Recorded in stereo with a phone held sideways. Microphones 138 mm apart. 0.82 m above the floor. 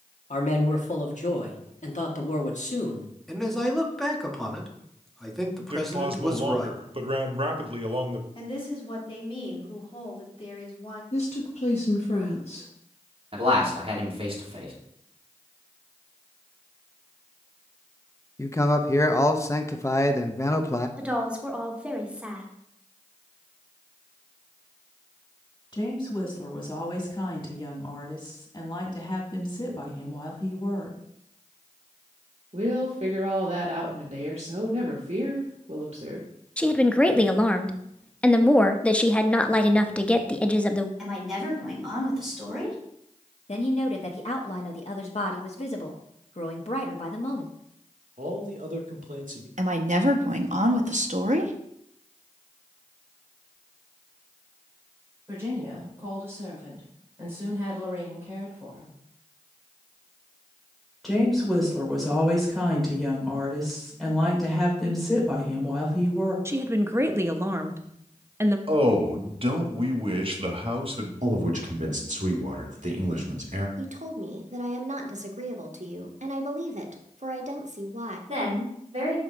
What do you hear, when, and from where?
0.3 s a man speaking: 65° left (ahead or behind), 1.4 m
3.3 s a man speaking: centre (ahead or behind), 1.2 m
5.7 s a man speaking: 45° right (ahead or behind), 0.9 m
8.3 s a woman speaking: 40° left (ahead or behind), 2 m
11.1 s a woman speaking: 50° left (ahead or behind), 0.9 m
13.3 s a man speaking: 45° right (ahead or behind), 2 m
18.4 s a man speaking: 20° left (ahead or behind), 0.5 m
21.0 s a woman speaking: 10° right (ahead or behind), 1.0 m
25.7 s a woman speaking: 35° left (ahead or behind), 1.9 m
32.5 s a woman speaking: 55° right (ahead or behind), 1.0 m
36.6 s a woman speaking: 10° left (ahead or behind), 0.6 m
41.0 s a woman speaking: centre (ahead or behind), 3.5 m
43.5 s a woman speaking: 55° left (ahead or behind), 0.7 m
48.2 s a man speaking: 75° right (ahead or behind), 1.5 m
49.6 s a woman speaking: 65° right (ahead or behind), 0.8 m
55.3 s a woman speaking: 20° right (ahead or behind), 3.5 m
61.0 s a woman speaking: centre (ahead or behind), 3 m
66.5 s a woman speaking: 20° right (ahead or behind), 0.6 m
68.7 s a man speaking: 45° right (ahead or behind), 1.1 m
71.2 s a man speaking: 65° right (ahead or behind), 1.6 m
73.8 s a woman speaking: 60° right (ahead or behind), 1.0 m
78.3 s a woman speaking: 50° right (ahead or behind), 2.5 m